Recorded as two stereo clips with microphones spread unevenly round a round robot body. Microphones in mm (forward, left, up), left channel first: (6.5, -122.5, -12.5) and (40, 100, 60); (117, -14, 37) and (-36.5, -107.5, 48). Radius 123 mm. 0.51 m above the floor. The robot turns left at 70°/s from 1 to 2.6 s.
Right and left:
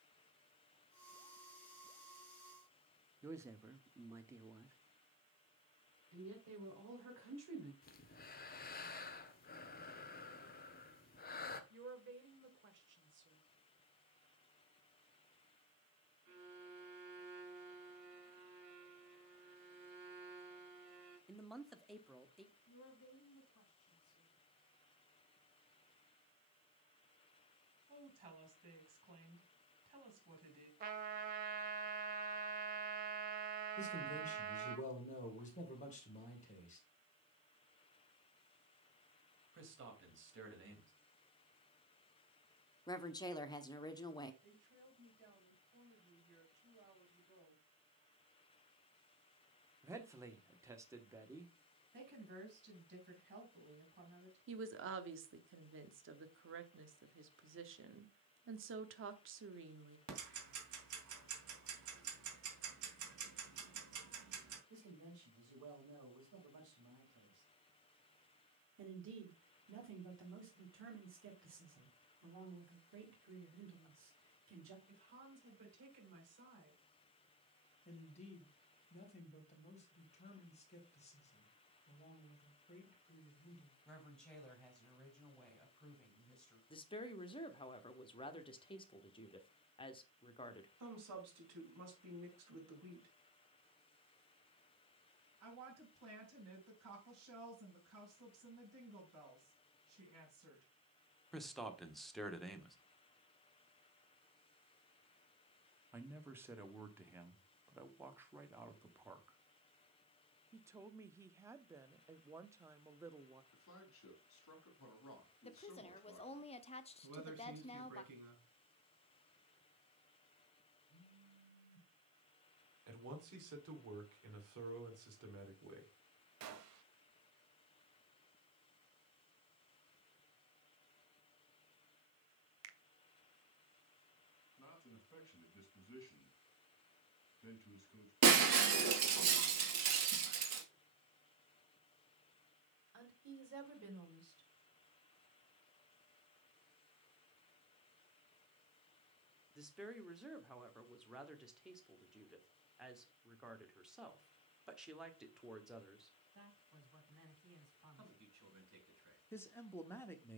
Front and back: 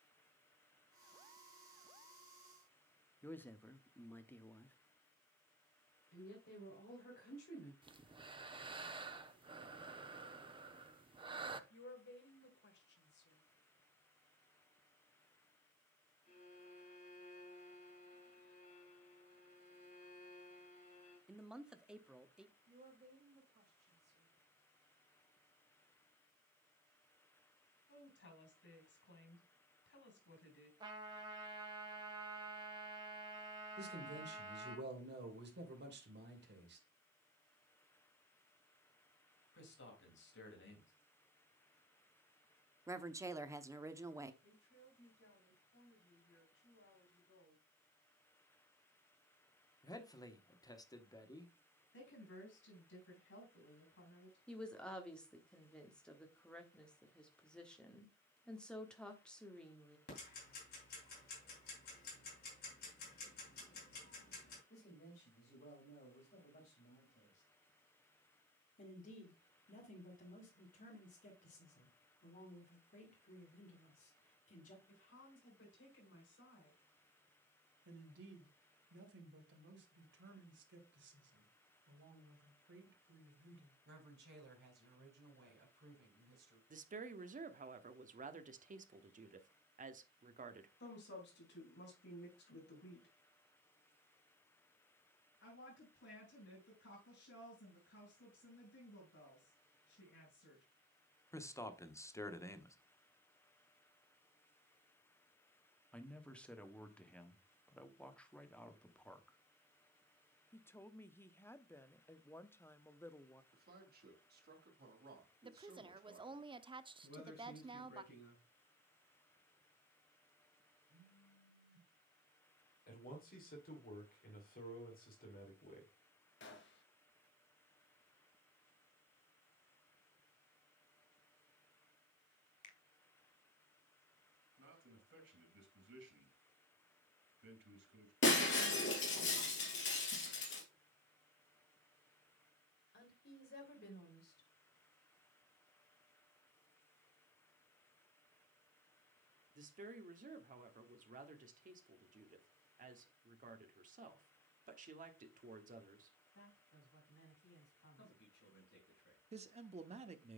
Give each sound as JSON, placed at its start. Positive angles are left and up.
{"t": 3.2, "sound": "a man speaking", "azimuth_deg": -25, "distance_m": 0.6}
{"t": 6.1, "sound": "a woman speaking", "azimuth_deg": 60, "distance_m": 2.0}
{"t": 7.8, "sound": "breathing", "azimuth_deg": -85, "distance_m": 1.0}
{"t": 11.7, "sound": "a woman speaking", "azimuth_deg": 35, "distance_m": 1.8}
{"t": 16.2, "sound": "a violin", "azimuth_deg": 85, "distance_m": 3.5}
{"t": 21.3, "sound": "a man speaking", "azimuth_deg": -60, "distance_m": 0.7}
{"t": 22.7, "sound": "a woman speaking", "azimuth_deg": -115, "distance_m": 2.5}
{"t": 27.9, "sound": "a woman speaking", "azimuth_deg": 25, "distance_m": 3.5}
{"t": 30.8, "sound": "a trumpet", "azimuth_deg": 140, "distance_m": 1.1}
{"t": 33.8, "sound": "a man speaking", "azimuth_deg": -140, "distance_m": 2.5}
{"t": 39.5, "sound": "a man speaking", "azimuth_deg": 40, "distance_m": 3.0}
{"t": 42.9, "sound": "a woman speaking", "azimuth_deg": -80, "distance_m": 1.0}
{"t": 44.4, "sound": "a woman speaking", "azimuth_deg": 35, "distance_m": 5.0}
{"t": 49.8, "sound": "a man speaking", "azimuth_deg": -15, "distance_m": 1.3}
{"t": 51.9, "sound": "a woman speaking", "azimuth_deg": 30, "distance_m": 4.5}
{"t": 54.5, "sound": "a woman speaking", "azimuth_deg": 110, "distance_m": 1.2}
{"t": 60.1, "sound": "ticking", "azimuth_deg": 75, "distance_m": 3.0}
{"t": 64.7, "sound": "a man speaking", "azimuth_deg": 80, "distance_m": 2.5}
{"t": 68.8, "sound": "a man speaking", "azimuth_deg": 45, "distance_m": 1.9}
{"t": 74.9, "sound": "a woman speaking", "azimuth_deg": 40, "distance_m": 5.0}
{"t": 77.8, "sound": "a man speaking", "azimuth_deg": -150, "distance_m": 2.5}
{"t": 83.8, "sound": "a woman speaking", "azimuth_deg": -175, "distance_m": 2.5}
{"t": 86.7, "sound": "a woman speaking", "azimuth_deg": -125, "distance_m": 0.9}
{"t": 90.8, "sound": "a woman speaking", "azimuth_deg": 60, "distance_m": 3.5}
{"t": 95.4, "sound": "a woman speaking", "azimuth_deg": 55, "distance_m": 4.5}
{"t": 101.3, "sound": "a man speaking", "azimuth_deg": -30, "distance_m": 1.2}
{"t": 105.9, "sound": "a man speaking", "azimuth_deg": -30, "distance_m": 1.1}
{"t": 110.5, "sound": "a woman speaking", "azimuth_deg": -20, "distance_m": 0.7}
{"t": 113.5, "sound": "a man speaking", "azimuth_deg": -115, "distance_m": 3.0}
{"t": 115.4, "sound": "a woman speaking", "azimuth_deg": -90, "distance_m": 0.8}
{"t": 117.0, "sound": "a man speaking", "azimuth_deg": 70, "distance_m": 4.5}
{"t": 120.9, "sound": "a phone buzzing", "azimuth_deg": -105, "distance_m": 2.5}
{"t": 122.9, "sound": "a man speaking", "azimuth_deg": 60, "distance_m": 2.5}
{"t": 126.4, "sound": "a gunshot", "azimuth_deg": 75, "distance_m": 0.7}
{"t": 132.6, "sound": "a finger snap", "azimuth_deg": 60, "distance_m": 0.9}
{"t": 134.6, "sound": "a man speaking", "azimuth_deg": -170, "distance_m": 3.0}
{"t": 138.2, "sound": "breaking glass", "azimuth_deg": 75, "distance_m": 2.5}
{"t": 142.9, "sound": "a woman speaking", "azimuth_deg": 50, "distance_m": 3.0}
{"t": 149.6, "sound": "a woman speaking", "azimuth_deg": -175, "distance_m": 1.3}
{"t": 156.3, "sound": "a man speaking", "azimuth_deg": 55, "distance_m": 5.0}
{"t": 158.0, "sound": "a man speaking", "azimuth_deg": 65, "distance_m": 4.5}
{"t": 159.3, "sound": "a man speaking", "azimuth_deg": -130, "distance_m": 0.7}